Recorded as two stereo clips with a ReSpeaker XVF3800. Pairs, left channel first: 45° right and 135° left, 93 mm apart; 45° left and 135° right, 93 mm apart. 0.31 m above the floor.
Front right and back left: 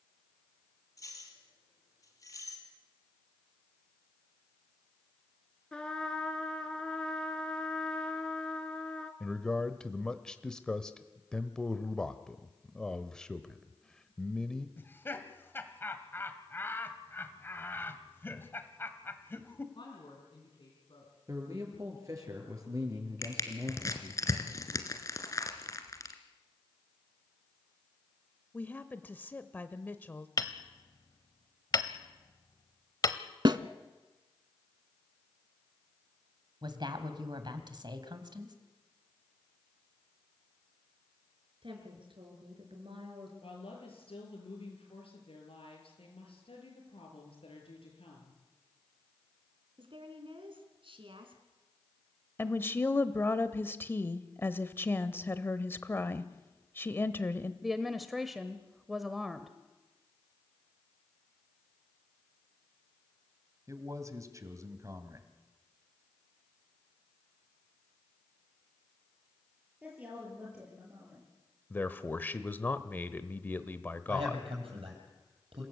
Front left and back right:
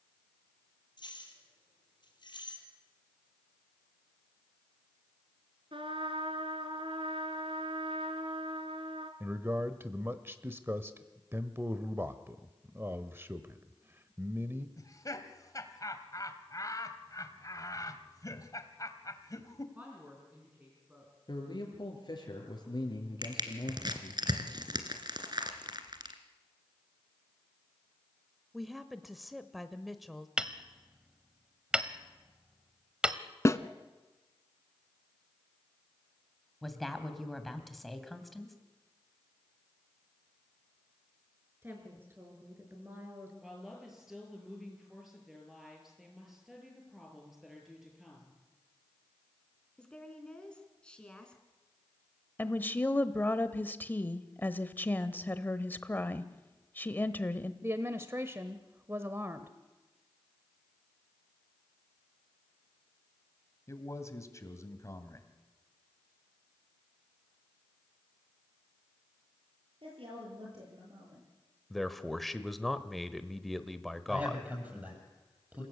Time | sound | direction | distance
1.0 | keys jangling | 10° left | 4.5 m
5.7 | a trumpet | 125° right | 1.7 m
9.2 | a man speaking | 120° right | 1.0 m
14.8 | laughter | 15° left | 2 m
19.8 | a woman speaking | 65° right | 4 m
21.3 | a man speaking | 85° left | 5.5 m
23.2 | crushing | 100° right | 2 m
28.5 | a woman speaking | 50° right | 0.8 m
30.4 | hammering | 60° right | 1.2 m
33.5 | a snare drum | 100° left | 0.9 m
36.6 | a woman speaking | 135° left | 2.5 m
41.6 | a woman speaking | 160° left | 5.5 m
43.4 | a woman speaking | 50° right | 6.5 m
49.8 | a woman speaking | 125° left | 3.5 m
52.4 | a woman speaking | 5° right | 1.0 m
57.6 | a woman speaking | 140° right | 1.0 m
63.7 | a man speaking | 90° left | 2 m
69.8 | a woman speaking | 150° right | 6.5 m
71.7 | a man speaking | 40° right | 1.0 m
74.1 | a man speaking | 150° left | 8 m